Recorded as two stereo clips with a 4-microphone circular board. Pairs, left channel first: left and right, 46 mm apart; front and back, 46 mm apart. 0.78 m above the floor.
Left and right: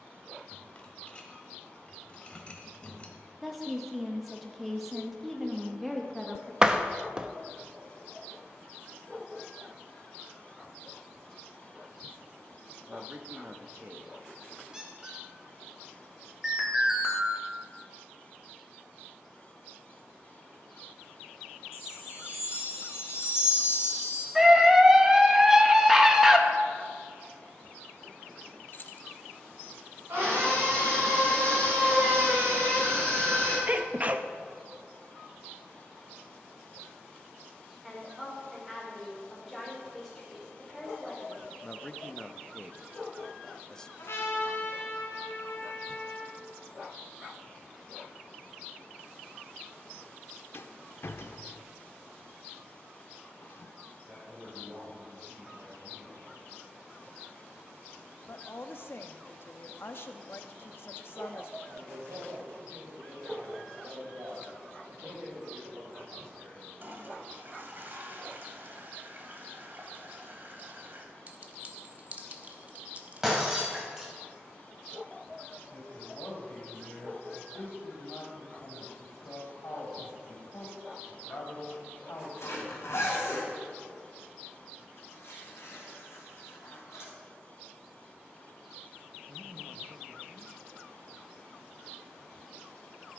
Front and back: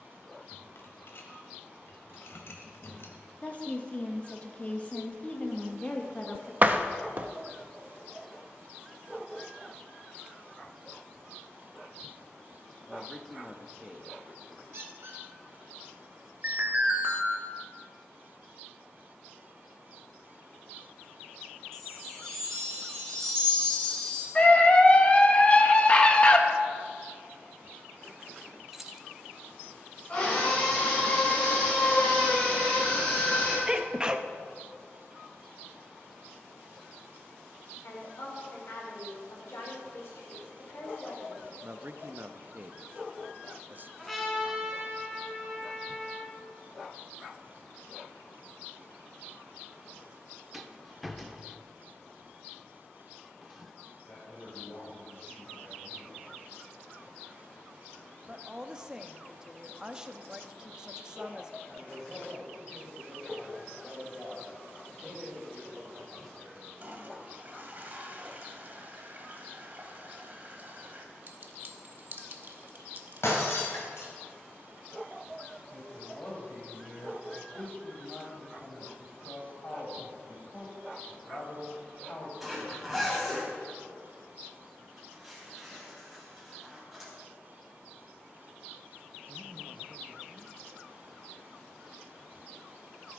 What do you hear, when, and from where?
0.5 s a rattle: 25° left, 1.4 m
3.4 s a woman speaking: straight ahead, 0.8 m
6.6 s a door slam: 150° right, 0.7 m
12.9 s a man speaking: 95° right, 0.9 m
14.7 s a squeak: 165° right, 1.9 m
16.4 s an alarm: 165° right, 1.7 m
21.7 s a chime: 80° left, 3 m
24.4 s a scream: 20° right, 1.0 m
28.7 s keys jangling: 95° left, 0.5 m
30.1 s a scream: 70° right, 5 m
33.7 s a sneeze: 120° right, 0.6 m
37.8 s a woman speaking: 5° right, 3 m
41.6 s a man speaking: 155° left, 0.5 m
44.0 s a trumpet: 90° left, 2.5 m
50.5 s a rattle: 95° left, 0.6 m
54.1 s a man speaking: 25° right, 3 m
58.3 s a woman speaking: 105° left, 0.7 m
61.7 s a man speaking: 85° right, 4.5 m
66.8 s a toilet flushing: 135° right, 1.5 m
71.3 s a clink: 140° right, 1.1 m
73.2 s breaking glass: 10° right, 2.5 m
75.7 s a man speaking: 60° left, 3.5 m
82.4 s a zipper: 95° left, 3.5 m
89.3 s a man speaking: 75° left, 0.9 m